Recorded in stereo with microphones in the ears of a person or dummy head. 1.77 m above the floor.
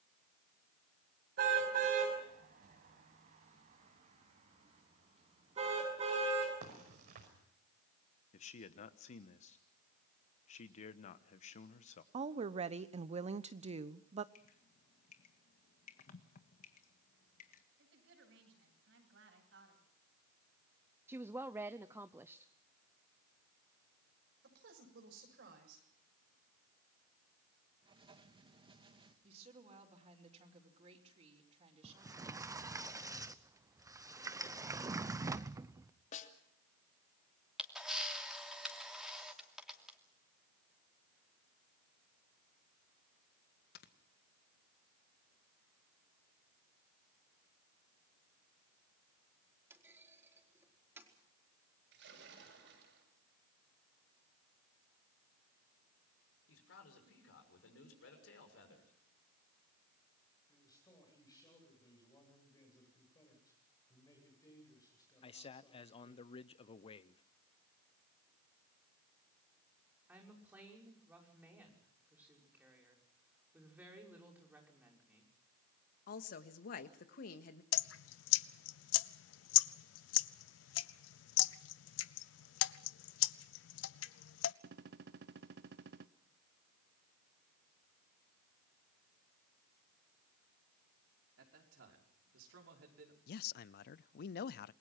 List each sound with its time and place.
1.4 s a car horn: 65° right (ahead or behind), 5.5 m; by 6.5 s 40° right (ahead or behind), 7.5 m
6.6 s a crack: 65° right (ahead or behind), 6 m
8.3 s a man speaking: 40° left (ahead or behind), 1.1 m
12.1 s a woman speaking: 45° right (ahead or behind), 0.9 m
14.3 s dripping: 45° left (ahead or behind), 1.6 m
17.8 s a woman speaking: 85° right, 9 m
21.1 s a woman speaking: 10° right (ahead or behind), 0.7 m
24.4 s a woman speaking: 75° right (ahead or behind), 7 m
27.8 s writing: 35° right (ahead or behind), 2 m
29.2 s a woman speaking: 35° right (ahead or behind), 4.5 m
31.8 s a sliding door: 20° right (ahead or behind), 0.7 m
36.1 s a snare drum: 50° left (ahead or behind), 3 m
37.6 s a camera shutter: centre (ahead or behind), 3 m
43.8 s snoring: 70° left (ahead or behind), 1.6 m
49.7 s a clunk: 10° right (ahead or behind), 4 m
51.9 s a splash: 70° right (ahead or behind), 8 m
56.5 s a man speaking: 75° left (ahead or behind), 6 m
60.5 s a man speaking: 15° left (ahead or behind), 9.5 m
65.2 s a man speaking: 30° left (ahead or behind), 0.7 m
70.1 s a woman speaking: 15° right (ahead or behind), 6 m
76.1 s a woman speaking: 45° left (ahead or behind), 1.6 m
77.7 s dripping: 70° left (ahead or behind), 0.6 m
84.6 s a gunshot: 65° right (ahead or behind), 0.8 m
91.4 s a man speaking: 90° right, 5.5 m
93.3 s a man speaking: 60° left (ahead or behind), 0.5 m